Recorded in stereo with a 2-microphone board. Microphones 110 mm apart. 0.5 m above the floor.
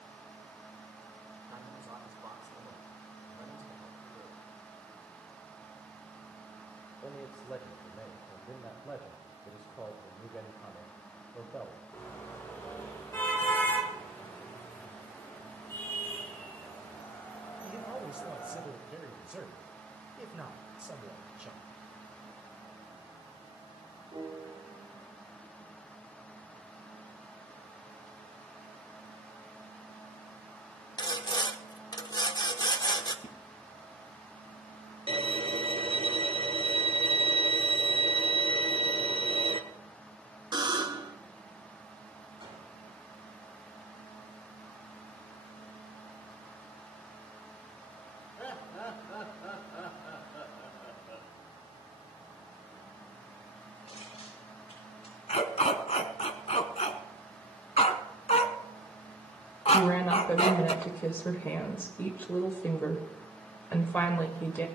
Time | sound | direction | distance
1.5 | a man speaking | 30° right (ahead or behind) | 4 m
7.0 | a man speaking | 5° left (ahead or behind) | 1.7 m
11.9 | a car horn | 20° left (ahead or behind) | 9 m
17.6 | a man speaking | 10° right (ahead or behind) | 1.9 m
24.1 | a piano | 60° right (ahead or behind) | 6 m
31.0 | sawing | 40° left (ahead or behind) | 1.0 m
33.2 | a splash | 60° left (ahead or behind) | 3.5 m
35.1 | a violin | 65° right (ahead or behind) | 1.3 m
40.5 | a buzzer | 40° right (ahead or behind) | 1.1 m
42.4 | a gunshot | 55° right (ahead or behind) | 4.5 m
48.4 | laughter | 15° left (ahead or behind) | 4 m
53.9 | crushing | 70° left (ahead or behind) | 6.5 m
55.3 | a dog barking | 75° left (ahead or behind) | 1.3 m
59.7 | a woman speaking | 20° left (ahead or behind) | 1.9 m